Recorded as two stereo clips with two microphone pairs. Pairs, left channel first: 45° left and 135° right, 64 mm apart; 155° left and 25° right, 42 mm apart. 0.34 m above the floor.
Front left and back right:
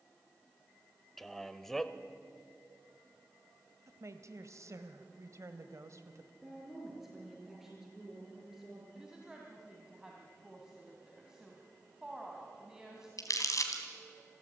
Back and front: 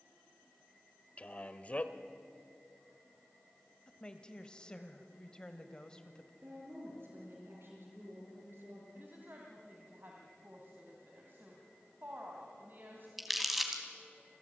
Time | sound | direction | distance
1.2 | a man speaking | 125° left | 1.2 m
3.9 | a woman speaking | 140° right | 1.5 m
6.4 | a woman speaking | 50° right | 5.5 m
8.9 | a woman speaking | 55° right | 2.5 m
13.2 | crumpling | 65° left | 3 m